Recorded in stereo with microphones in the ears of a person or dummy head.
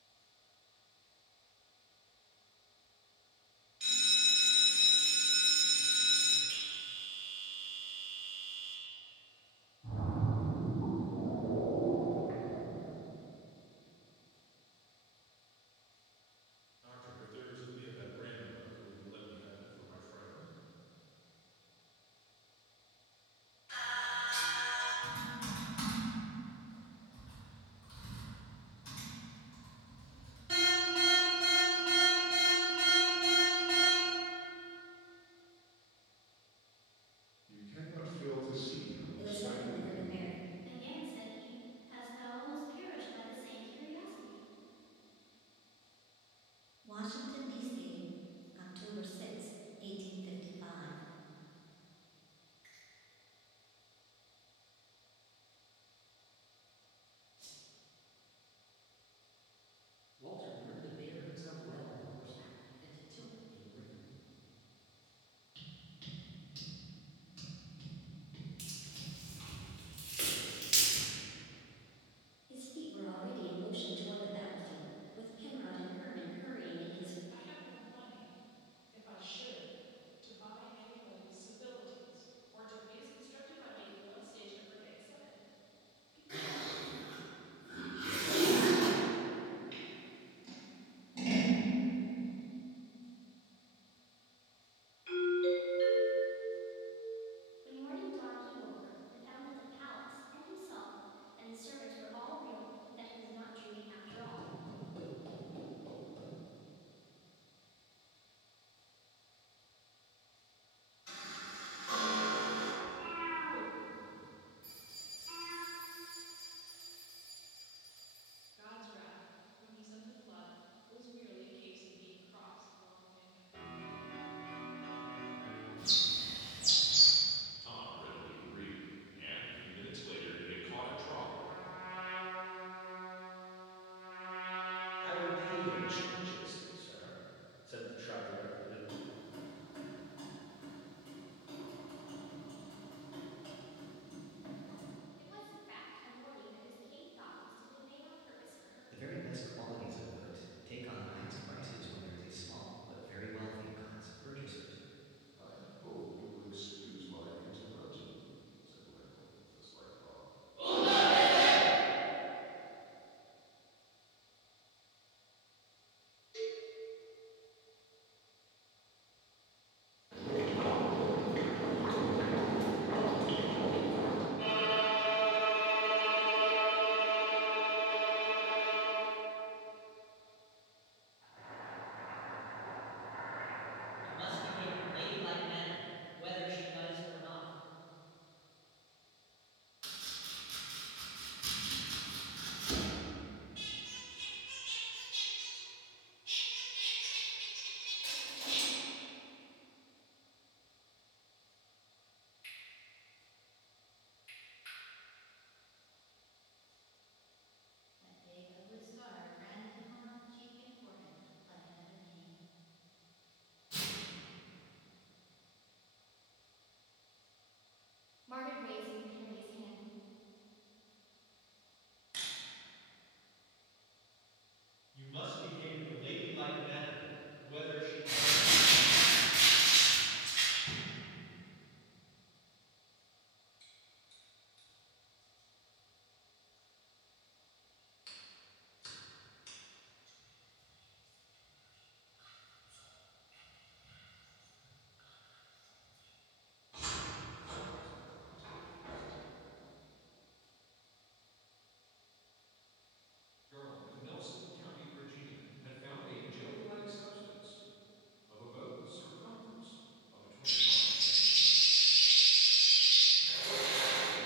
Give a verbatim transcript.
Doctor, if there was to be a bad grandmother, would you let me have it for my friend? You cannot fail to see how It is excited definitely I for the am. parrot. Again, said he, Pascal almost perished by the same curiosity. Washington, D C, October sixth, eighteen fifty-five. Walter learned to bear himself well on horseback and to tilt in ring. His feet were already in motion toward the battlefield, with Penrod and Herman hurrying in his I have no money, if I should, to buy anybody's civilities, or to be as constructive by making one station of Brigade seven. When morning dawned, he woke, and found that the palace, and himself, and the servants were all real, that he was not dreaming after all. God's wrath, when he sent the flood, was merely a case of being crossed along the way. Tom readily agreed, and a few minutes later he had caught a trot. I will pay you changes, sir, said the traveler glibly. It was, in fact, a morning that as the king thought must have been made on purpose for her. The very best qualities of wit take on the highest prices when there is a small but very wealthy class of purchasers. I hope you will excuse my interrupting you, said Michael with a slight bow. You must behave in a ladylike manner, whether she does or not. That big ugly scar branded him on the cheek and forehead like another king. Margaret raised Henry's hand. You must behave in a ladylike manner, whether she Garland of Nelson County, Virginia, had found a gel-like substance of about the circumference of a twenty-five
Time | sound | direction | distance
3.8 | a bell | 5° right (ahead or behind) | 0.8 m
6.5 | a bell | 50° right (ahead or behind) | 0.9 m
9.8 | a splash | 60° left (ahead or behind) | 0.9 m
16.8 | a man speaking | 60° right (ahead or behind) | 1.0 m
23.7 | singing | 50° left (ahead or behind) | 1.4 m
25.0 | typing on a keyboard | 45° left (ahead or behind) | 0.8 m
30.5 | an alarm | 35° right (ahead or behind) | 0.7 m
37.5 | a man speaking | 50° left (ahead or behind) | 0.9 m
39.2 | a woman speaking | 10° left (ahead or behind) | 0.5 m
40.6 | a woman speaking | 60° left (ahead or behind) | 1.4 m
46.8 | a woman speaking | 30° right (ahead or behind) | 0.6 m
52.6 | a finger snap | centre (ahead or behind) | 0.8 m
57.4 | a whoosh | 10° right (ahead or behind) | 0.6 m
60.2 | a man speaking | 70° left (ahead or behind) | 1.6 m
65.5 | tapping | 15° right (ahead or behind) | 0.9 m
68.6 | tearing paper | centre (ahead or behind) | 0.9 m
72.5 | a woman speaking | 50° left (ahead or behind) | 0.8 m
77.3 | a woman speaking | 45° left (ahead or behind) | 1.5 m
82.9 | a woman speaking | 35° left (ahead or behind) | 1.4 m
86.3 | a zipper | 45° left (ahead or behind) | 1.8 m
89.7 | scissors | 25° right (ahead or behind) | 1.9 m
95.1 | a doorbell | 35° left (ahead or behind) | 1.4 m
97.7 | a woman speaking | 30° right (ahead or behind) | 0.8 m
104.1 | footsteps | 25° left (ahead or behind) | 1.9 m
111.1 | a chime | 85° left | 1.1 m
112.8 | a cat meowing | 15° right (ahead or behind) | 1.7 m
114.6 | keys jangling | 40° left (ahead or behind) | 0.9 m
118.6 | a woman speaking | 60° right (ahead or behind) | 0.6 m
123.5 | a piano | 45° left (ahead or behind) | 1.7 m
125.8 | a bird | 40° left (ahead or behind) | 1.4 m
127.6 | a man speaking | 40° left (ahead or behind) | 0.7 m
131.4 | a trumpet | 15° left (ahead or behind) | 1.0 m
135.0 | a man speaking | 30° left (ahead or behind) | 0.6 m
138.9 | keys jangling | 15° left (ahead or behind) | 0.6 m
145.2 | a woman speaking | 55° left (ahead or behind) | 0.8 m
148.9 | a man speaking | 35° right (ahead or behind) | 0.5 m
155.4 | a man speaking | 20° left (ahead or behind) | 1.3 m
160.6 | a shout | 35° right (ahead or behind) | 0.9 m
166.3 | a cowbell | 15° left (ahead or behind) | 1.3 m
170.1 | boiling | 5° right (ahead or behind) | 0.7 m
174.4 | a violin | 30° left (ahead or behind) | 0.5 m
181.2 | boiling | 20° left (ahead or behind) | 1.2 m
184.0 | a woman speaking | 5° left (ahead or behind) | 1.1 m
189.8 | chopping | 65° right (ahead or behind) | 0.5 m
193.6 | a squeak | 20° right (ahead or behind) | 1.4 m
198.0 | crushing | 50° left (ahead or behind) | 1.6 m
202.4 | cutlery clinking | 55° left (ahead or behind) | 1.7 m
208.0 | a woman speaking | 75° left (ahead or behind) | 1.3 m
213.7 | tearing paper | 30° left (ahead or behind) | 1.1 m
218.3 | a woman speaking | centre (ahead or behind) | 0.7 m
222.1 | a camera shutter | 45° right (ahead or behind) | 0.5 m
224.9 | a woman speaking | 45° left (ahead or behind) | 1.8 m
228.1 | crumpling | 25° right (ahead or behind) | 1.9 m
233.6 | chewing | 50° left (ahead or behind) | 0.8 m
240.1 | whispering | 15° right (ahead or behind) | 0.5 m
246.7 | a cupboard door | 15° right (ahead or behind) | 0.7 m
253.5 | a man speaking | 5° left (ahead or behind) | 0.7 m
260.4 | a bird | 65° left (ahead or behind) | 1.1 m
263.2 | a sliding door | 55° right (ahead or behind) | 0.6 m